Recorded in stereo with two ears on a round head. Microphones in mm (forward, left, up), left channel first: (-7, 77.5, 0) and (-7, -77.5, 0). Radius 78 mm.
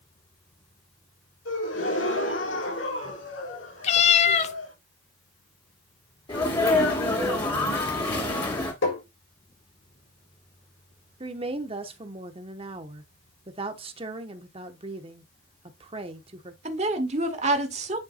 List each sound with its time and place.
1.4 s a gasp: 80° left, 4 m
3.8 s a cat meowing: 40° left (ahead or behind), 0.8 m
6.3 s a sneeze: 25° left (ahead or behind), 1.6 m
8.8 s tapping: 85° left, 7 m
11.2 s a woman speaking: 30° right (ahead or behind), 0.9 m
16.6 s a woman speaking: 40° right (ahead or behind), 1.5 m